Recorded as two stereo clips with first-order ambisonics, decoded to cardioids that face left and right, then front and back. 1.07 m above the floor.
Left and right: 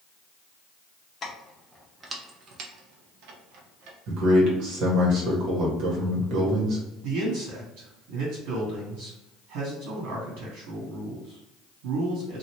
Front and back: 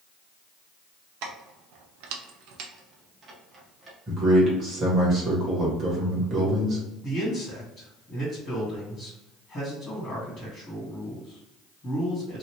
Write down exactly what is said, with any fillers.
A great semicircle of government buildings. The insect, in its buildings, has its own architectural rules, rules as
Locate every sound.
1.2 s keys jangling: 155° left, 0.7 m; by 4.0 s 100° right, 1.1 m
4.1 s a man speaking: 120° right, 1.4 m
7.0 s a man speaking: 75° right, 2.0 m